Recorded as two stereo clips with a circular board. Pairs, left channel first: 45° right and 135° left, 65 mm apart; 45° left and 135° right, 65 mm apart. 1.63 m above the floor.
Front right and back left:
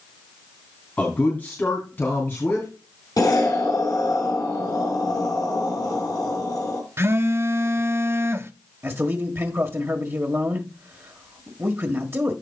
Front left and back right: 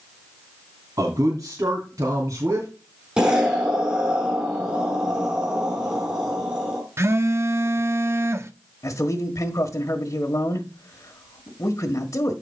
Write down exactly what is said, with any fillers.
A good start, Tom Swift. As to leaving Pencroft and Herbert here alone, we could not do it.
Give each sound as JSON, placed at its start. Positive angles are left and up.
{"t": 1.0, "sound": "a man speaking", "azimuth_deg": -110, "distance_m": 3.0}
{"t": 3.2, "sound": "an explosion", "azimuth_deg": -60, "distance_m": 6.0}
{"t": 7.0, "sound": "a phone buzzing", "azimuth_deg": 180, "distance_m": 0.8}
{"t": 8.8, "sound": "a man speaking", "azimuth_deg": 80, "distance_m": 1.5}